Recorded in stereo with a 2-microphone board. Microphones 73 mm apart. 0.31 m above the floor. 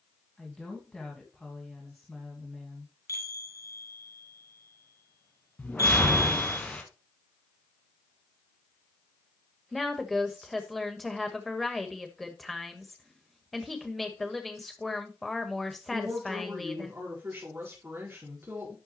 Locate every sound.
0.4 s a woman speaking: 5° left (ahead or behind), 2.5 m
3.1 s a chime: 50° left (ahead or behind), 1.5 m
5.6 s a whoosh: 20° left (ahead or behind), 2.5 m
9.7 s a woman speaking: centre (ahead or behind), 1.5 m
15.9 s a woman speaking: 35° right (ahead or behind), 5 m